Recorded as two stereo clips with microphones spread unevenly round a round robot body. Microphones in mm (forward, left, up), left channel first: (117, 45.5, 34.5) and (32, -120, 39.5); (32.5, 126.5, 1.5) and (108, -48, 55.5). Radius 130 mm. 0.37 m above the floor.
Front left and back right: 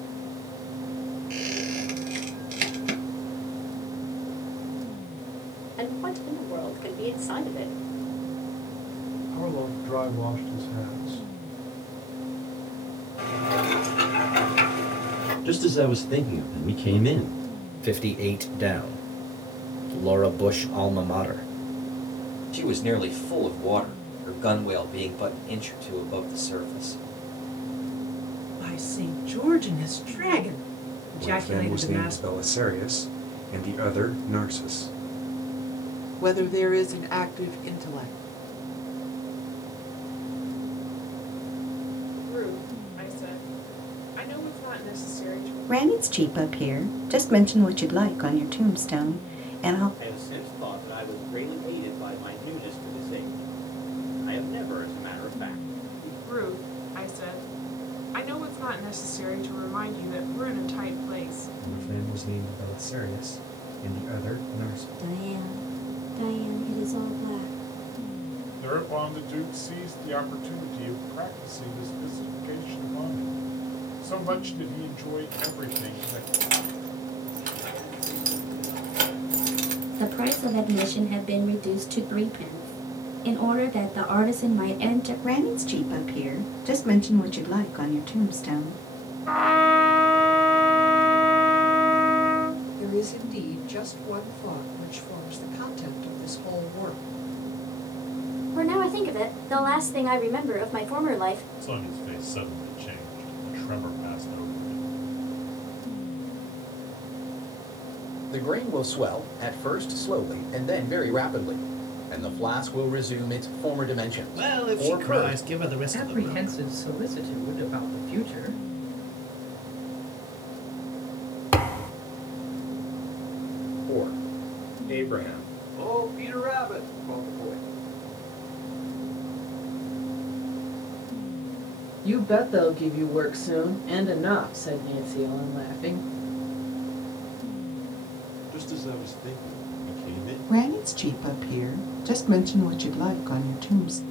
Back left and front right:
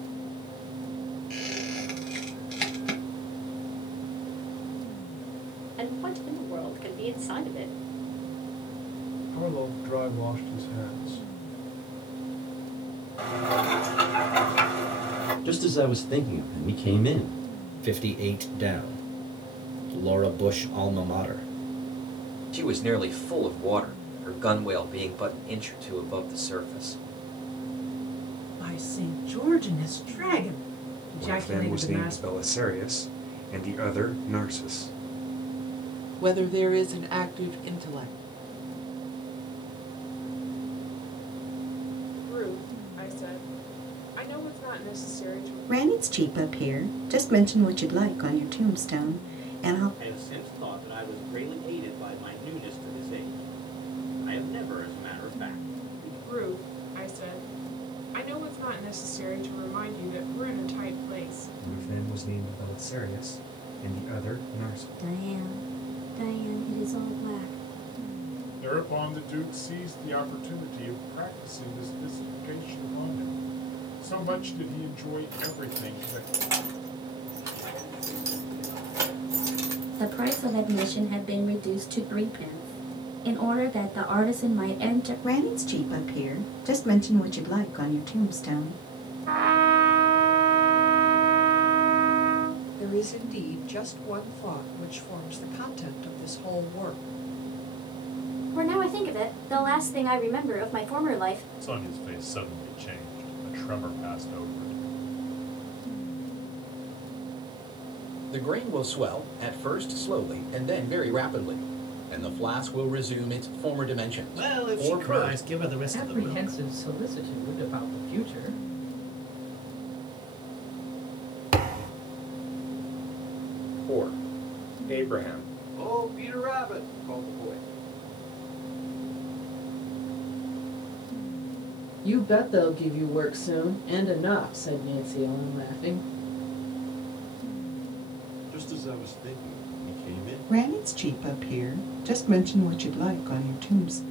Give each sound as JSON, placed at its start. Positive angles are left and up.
{"t": 1.3, "sound": "a squeak", "azimuth_deg": -170, "distance_m": 0.9}
{"t": 5.8, "sound": "a woman speaking", "azimuth_deg": 0, "distance_m": 1.7}
{"t": 9.3, "sound": "a man speaking", "azimuth_deg": 130, "distance_m": 2.0}
{"t": 13.2, "sound": "dishes clattering", "azimuth_deg": 35, "distance_m": 2.0}
{"t": 15.4, "sound": "a man speaking", "azimuth_deg": 85, "distance_m": 1.3}
{"t": 17.8, "sound": "a man speaking", "azimuth_deg": -50, "distance_m": 1.1}
{"t": 22.5, "sound": "a man speaking", "azimuth_deg": 35, "distance_m": 2.0}
{"t": 28.6, "sound": "a woman speaking", "azimuth_deg": -155, "distance_m": 1.9}
{"t": 31.2, "sound": "a man speaking", "azimuth_deg": -170, "distance_m": 1.1}
{"t": 36.2, "sound": "a woman speaking", "azimuth_deg": 5, "distance_m": 0.9}
{"t": 42.3, "sound": "a woman speaking", "azimuth_deg": 75, "distance_m": 1.7}
{"t": 45.7, "sound": "a woman speaking", "azimuth_deg": -35, "distance_m": 1.1}
{"t": 50.0, "sound": "a man speaking", "azimuth_deg": 10, "distance_m": 1.7}
{"t": 56.3, "sound": "a woman speaking", "azimuth_deg": -20, "distance_m": 2.0}
{"t": 61.6, "sound": "a man speaking", "azimuth_deg": 170, "distance_m": 1.5}
{"t": 65.0, "sound": "a woman speaking", "azimuth_deg": -90, "distance_m": 1.3}
{"t": 68.6, "sound": "a man speaking", "azimuth_deg": 130, "distance_m": 2.0}
{"t": 75.3, "sound": "keys jangling", "azimuth_deg": -155, "distance_m": 0.8}
{"t": 80.0, "sound": "a woman speaking", "azimuth_deg": -140, "distance_m": 1.6}
{"t": 85.2, "sound": "a woman speaking", "azimuth_deg": 135, "distance_m": 1.7}
{"t": 89.3, "sound": "a trumpet", "azimuth_deg": -25, "distance_m": 1.2}
{"t": 92.8, "sound": "a woman speaking", "azimuth_deg": 90, "distance_m": 1.6}
{"t": 98.5, "sound": "a woman speaking", "azimuth_deg": -170, "distance_m": 1.4}
{"t": 101.6, "sound": "a man speaking", "azimuth_deg": 35, "distance_m": 2.0}
{"t": 108.3, "sound": "a man speaking", "azimuth_deg": 0, "distance_m": 1.8}
{"t": 114.3, "sound": "a man speaking", "azimuth_deg": -115, "distance_m": 1.0}
{"t": 115.9, "sound": "a man speaking", "azimuth_deg": -145, "distance_m": 1.5}
{"t": 121.5, "sound": "a thud", "azimuth_deg": -15, "distance_m": 1.2}
{"t": 123.9, "sound": "a man speaking", "azimuth_deg": 40, "distance_m": 2.0}
{"t": 125.8, "sound": "a man speaking", "azimuth_deg": 170, "distance_m": 1.1}
{"t": 132.0, "sound": "a woman speaking", "azimuth_deg": 145, "distance_m": 1.2}
{"t": 138.5, "sound": "a man speaking", "azimuth_deg": 30, "distance_m": 1.5}
{"t": 140.5, "sound": "a woman speaking", "azimuth_deg": 0, "distance_m": 1.8}